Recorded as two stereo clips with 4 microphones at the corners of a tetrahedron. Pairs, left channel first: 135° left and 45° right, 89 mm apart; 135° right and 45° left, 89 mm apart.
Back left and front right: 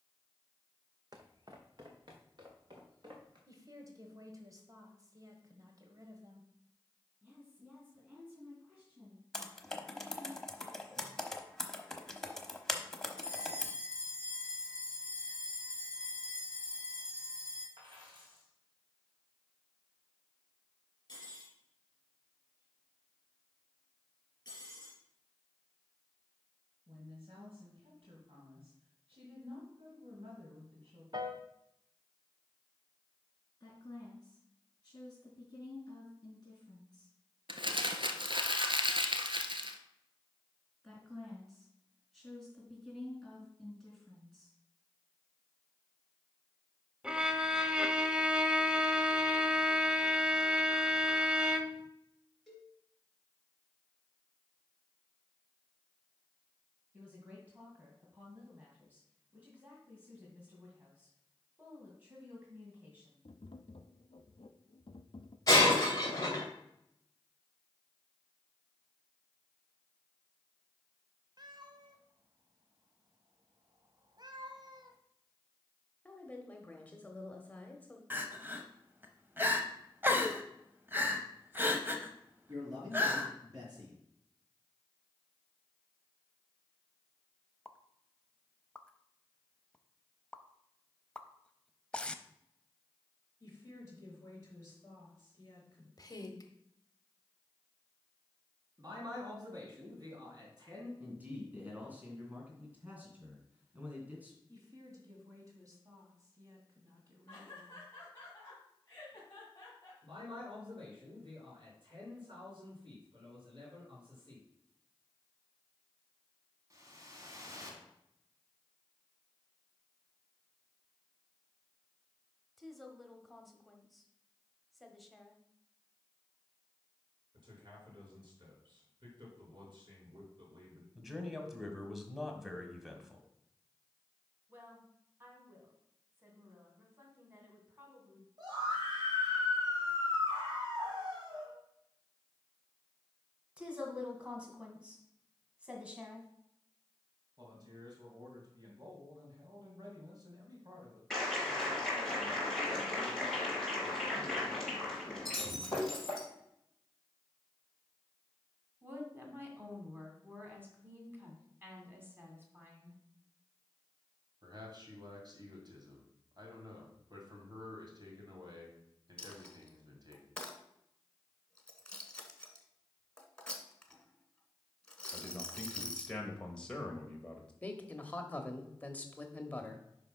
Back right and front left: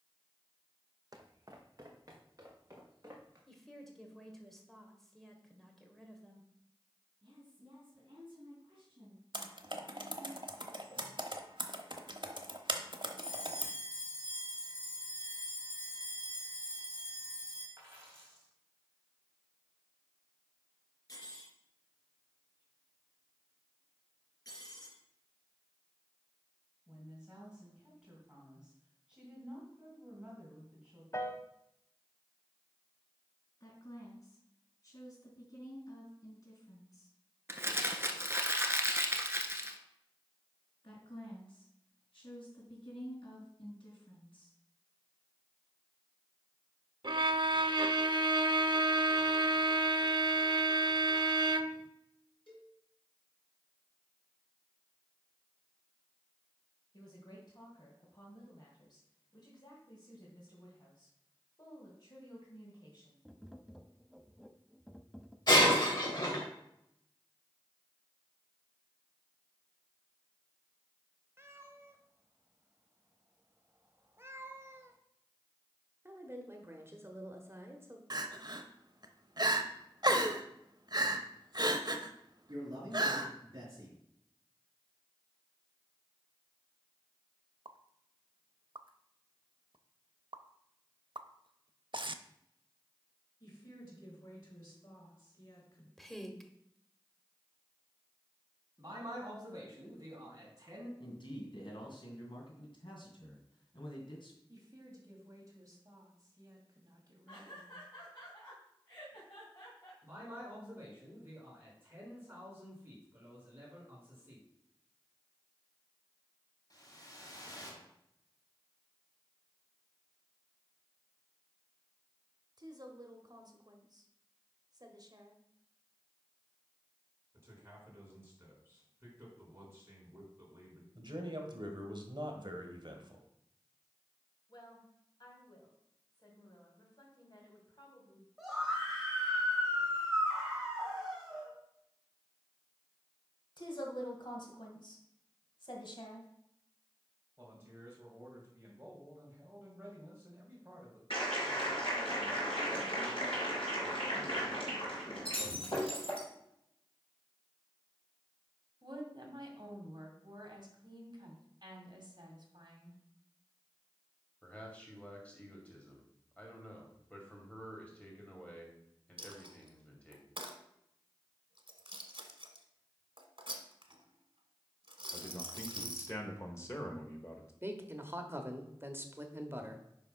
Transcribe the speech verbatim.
He feared to give way to his thoughts, yet could not get rid of them. Yes, yes, but answer my question. When Miss Allison kept her promise, she did not go to her mother with the children. That glance shows the beginning of indifference. That glance shows the beginning of indifference. He was a great talker upon little matters, which exactly suited Mister Woodhouse, full of trivial communication. I bent my branches a little aside, so... Your loving wife, Bessie. He feared to give way to his thoughts, yet could... Pig. By my observation, we are at ten... Indeed, they had all seemed remarkably taciturn, and when they did... Sp- he feared to give way to his thoughts, yet could not get rid of them. By my observation, we are at ten thousand feet below the level of the sea. "'Tis of little consequence," said the sheriff. I took half a dozen steps, picked up the blood-stained whip that lay... Be- the journey up the river was not very eventful. "Well, I will," said Marilla, reflecting that it would probably... "'Tis of little consequence," said the sheriff. Volunteers were ordered to be enrolled and held in readiness in every part of the... Would that my own work were as clean-cut and as satisfying. Perhaps she lacks egotism. I don't know, but from her is taken away, and everything has been taken. I did not think you would stand upon ceremony about it. Bake in a hot oven, then split and butter.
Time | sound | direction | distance
1.1 | footsteps | straight ahead | 1.0 m
3.5 | a woman speaking | 50° right | 1.6 m
7.2 | a woman speaking | 25° left | 3.5 m
9.3 | typing on a keyboard | 50° left | 0.9 m
13.2 | a bell | 5° left | 2.5 m
17.8 | a dropped coin | 15° right | 4 m
21.1 | cutlery clinking | straight behind | 4 m
26.9 | a woman speaking | 30° right | 3 m
31.1 | a piano | 80° right | 0.7 m
33.6 | a woman speaking | 175° right | 4 m
37.5 | crumpling | 20° right | 0.9 m
40.8 | a woman speaking | 135° right | 4.5 m
47.0 | a violin | 35° left | 0.5 m
52.5 | a cowbell | 140° right | 3 m
56.9 | a woman speaking | 115° right | 2.0 m
63.2 | tapping | 135° left | 0.6 m
65.5 | breaking glass | 175° right | 3 m
71.4 | a cat meowing | 15° right | 0.8 m
76.0 | a woman speaking | 75° left | 1.2 m
78.1 | crying | 15° left | 0.8 m
82.5 | a man speaking | 5° right | 4.5 m
87.7 | a pop | 55° left | 0.5 m
91.9 | tape being pulled | 55° left | 0.5 m
93.4 | a woman speaking | 170° right | 4 m
96.0 | a woman speaking | 135° left | 1.1 m
98.8 | a man speaking | 5° right | 3 m
101.0 | a man speaking | 115° right | 3 m
104.5 | a woman speaking | straight ahead | 2.5 m
107.3 | laughter | 165° right | 2.5 m
110.0 | a man speaking | 15° right | 4 m
116.7 | a whoosh | 95° right | 1.9 m
122.6 | a woman speaking | 45° left | 1.3 m
127.3 | a man speaking | 15° right | 3.5 m
130.9 | a man speaking | 40° left | 1.6 m
134.5 | a woman speaking | 105° right | 2.5 m
138.4 | a scream | 40° right | 2.5 m
143.6 | a woman speaking | 120° right | 1.9 m
147.4 | a man speaking | 15° right | 1.9 m
151.1 | a clap | 140° right | 4 m
155.2 | breaking glass | 140° right | 4.5 m
158.8 | a woman speaking | 20° left | 2.5 m
164.4 | a man speaking | 65° right | 2.5 m
169.2 | a dropped coin | 55° left | 1.2 m
175.1 | a man speaking | 155° right | 1.1 m
177.6 | a man speaking | 75° left | 1.0 m